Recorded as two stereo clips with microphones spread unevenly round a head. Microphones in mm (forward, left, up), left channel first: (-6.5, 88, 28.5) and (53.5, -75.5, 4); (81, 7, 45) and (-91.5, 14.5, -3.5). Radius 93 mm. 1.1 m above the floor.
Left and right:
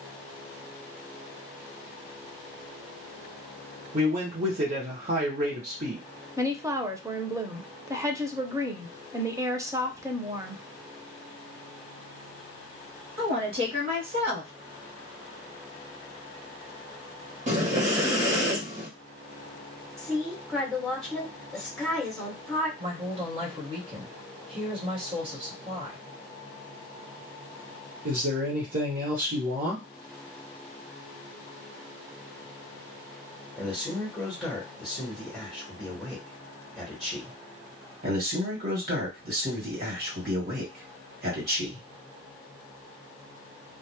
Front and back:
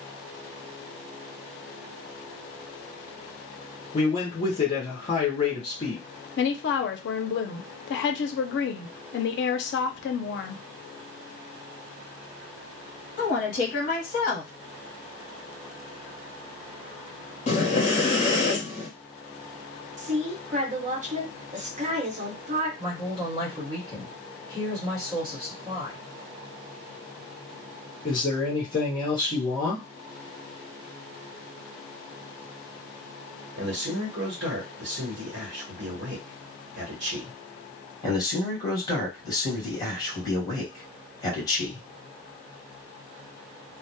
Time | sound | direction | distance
3.9 | a man speaking | 70° right | 0.7 m
6.4 | a woman speaking | 10° right | 0.6 m
13.2 | a woman speaking | 50° right | 1.0 m
17.5 | breathing | 60° right | 1.0 m
20.0 | a woman speaking | 160° right | 1.0 m
22.8 | a woman speaking | 125° right | 1.3 m
28.1 | a man speaking | 75° right | 0.9 m
33.6 | a man speaking | 160° right | 1.0 m
38.0 | a man speaking | 80° right | 1.3 m